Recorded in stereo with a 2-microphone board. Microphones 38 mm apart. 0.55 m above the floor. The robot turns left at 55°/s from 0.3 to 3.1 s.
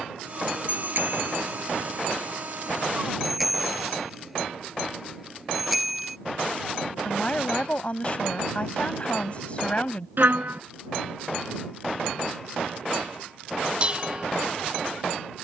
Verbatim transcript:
On my arrival on the shore, I found Hans surrounded.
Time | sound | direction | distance
0.7 | a bicycle bell | 45° right (ahead or behind) | ?
7.0 | a woman speaking | 35° left (ahead or behind) | ?
10.2 | a trumpet | 65° right (ahead or behind) | ?
13.8 | dishes clattering | 35° right (ahead or behind) | ?